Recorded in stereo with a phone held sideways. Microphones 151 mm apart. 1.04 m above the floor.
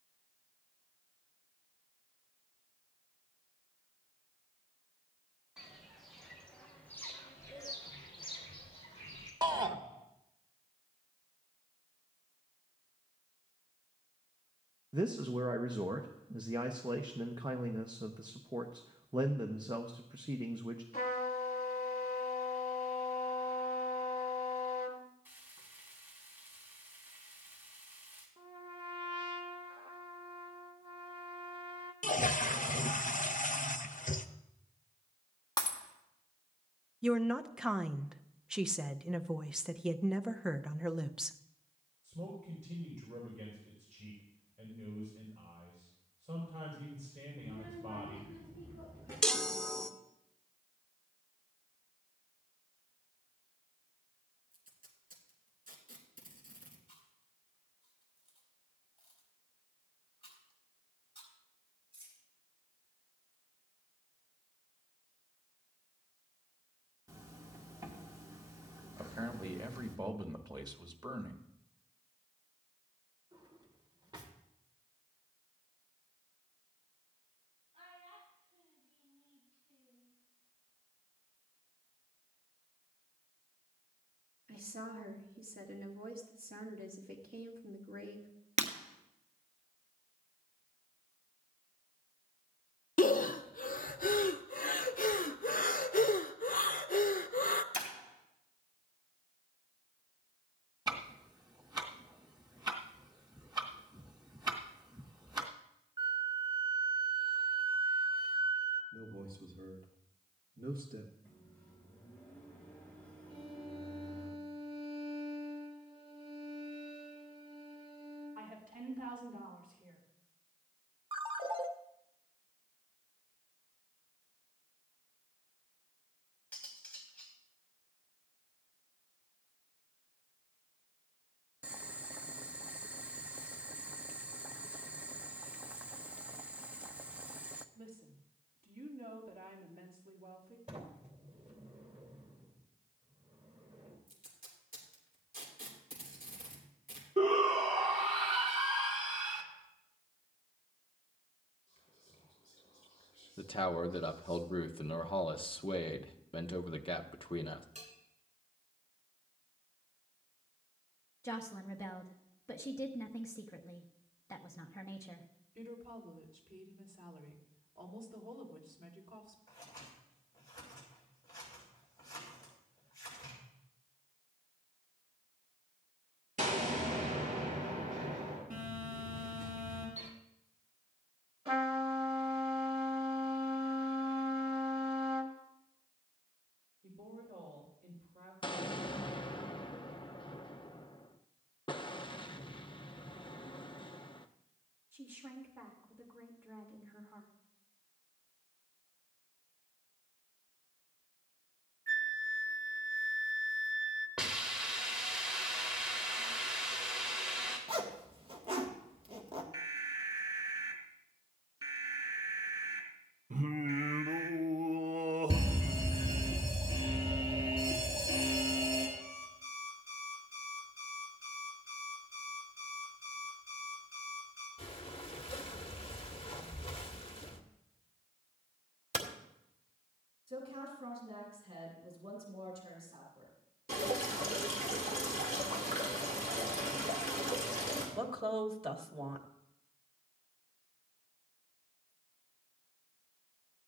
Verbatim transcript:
This is where I resort, as the isolation and kindliness of the supports lend themselves to proceedings which "You're not kind," she said in a voice that he had never heard on her lips. Smoke continued to rub against its cheek and nose and eyes, sometimes even standing on its body. Apparently, every bulb in the place was burning. "I saw her," he said in a voice that sounded as if it came from the grave. No voice was heard. No step. "I have ten thousand dollars here." "Listen, do you know that I am immensely wealthy?" The tower that upheld Ruth and Norhalis swayed, bent over the gap between us. Jocelyn rebelled, but she did nothing secretly. That was not her nature. Fyodor Pavlovich paid him a salary, almost the whole of which Smerdyakov's... He bore it all in proud... She shrank back with a great dread in her heart. So Count Frontenac's head was once more turned southward. What clothes dost want?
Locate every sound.
5.6 s footsteps: 5° right (ahead or behind), 3.5 m; by 9.3 s 50° left (ahead or behind), 3 m
9.4 s a shout: 25° right (ahead or behind), 1.2 m
14.9 s a man speaking: 30° right (ahead or behind), 0.8 m
20.9 s a trumpet: 60° left (ahead or behind), 1.8 m
25.2 s frying: 15° right (ahead or behind), 4 m
28.4 s a trumpet: 35° right (ahead or behind), 1.2 m
32.0 s a toilet flushing: 60° left (ahead or behind), 0.6 m
35.6 s breaking glass: 25° left (ahead or behind), 3 m
37.0 s a woman speaking: 5° right (ahead or behind), 0.6 m
42.0 s a man speaking: 60° right (ahead or behind), 4.5 m
47.4 s a child speaking: 20° right (ahead or behind), 8.5 m
49.2 s a chime: 5° left (ahead or behind), 0.8 m
54.5 s tape being pulled: 70° right (ahead or behind), 2.5 m
56.9 s chewing: 40° left (ahead or behind), 4.5 m
61.9 s a dropped coin: 35° right (ahead or behind), 8 m
67.1 s a zipper: 20° right (ahead or behind), 2 m
69.0 s a man speaking: 25° right (ahead or behind), 1.4 m
73.3 s a drawer: 30° right (ahead or behind), 1.9 m
77.7 s a child speaking: 45° right (ahead or behind), 9.5 m
84.5 s a woman speaking: 80° right, 2.5 m
88.6 s breaking glass: 50° right (ahead or behind), 1.6 m
93.0 s breathing: 65° left (ahead or behind), 0.5 m
97.7 s breaking glass: 75° right (ahead or behind), 2 m
100.9 s ticking: 30° right (ahead or behind), 1.7 m
106.0 s a flute: 35° right (ahead or behind), 1.0 m
108.9 s a man speaking: 75° right (ahead or behind), 1.4 m
111.2 s a microwave: 10° left (ahead or behind), 6 m
113.3 s a violin: 45° right (ahead or behind), 4 m
118.3 s a woman speaking: 70° right (ahead or behind), 8.5 m
121.1 s a ringtone: 35° right (ahead or behind), 1.1 m
126.5 s cutlery clinking: 10° left (ahead or behind), 3.5 m
131.6 s boiling: 10° right (ahead or behind), 0.6 m
137.8 s a woman speaking: 80° right, 2.5 m
140.7 s a sliding door: 50° right (ahead or behind), 3 m
144.1 s tape being pulled: 70° right (ahead or behind), 3.5 m
147.2 s a shout: 55° right (ahead or behind), 2.5 m
151.7 s whispering: 50° left (ahead or behind), 3.5 m
153.4 s a man speaking: 40° left (ahead or behind), 0.8 m
157.8 s a bell: 50° right (ahead or behind), 3 m
161.2 s a woman speaking: 20° left (ahead or behind), 1.1 m
165.6 s a woman speaking: 65° right (ahead or behind), 3.5 m
169.5 s scissors: 25° left (ahead or behind), 6.5 m
176.4 s an explosion: 60° right (ahead or behind), 6 m
178.5 s a phone buzzing: 80° right, 9 m
180.0 s footsteps: 55° right (ahead or behind), 2.5 m
181.4 s a trumpet: 35° right (ahead or behind), 1.9 m
186.8 s a woman speaking: 80° right, 4 m
188.4 s an explosion: 35° left (ahead or behind), 0.7 m
194.9 s a woman speaking: 15° right (ahead or behind), 2.5 m
201.9 s a flute: 70° right (ahead or behind), 1.1 m
204.2 s a hiss: 5° right (ahead or behind), 3.5 m
207.7 s a zipper: 35° right (ahead or behind), 1.6 m
209.5 s an alarm: 35° right (ahead or behind), 3.5 m
213.3 s singing: 55° right (ahead or behind), 0.7 m
215.3 s a fire alarm: 35° right (ahead or behind), 4 m
219.0 s an alarm clock: 20° right (ahead or behind), 8.5 m
224.6 s breathing: 40° left (ahead or behind), 1.2 m
228.9 s hammering: 50° right (ahead or behind), 1.8 m
230.3 s a woman speaking: 45° right (ahead or behind), 8 m
233.7 s dripping: 80° right, 3 m
237.9 s a woman speaking: 35° right (ahead or behind), 1.6 m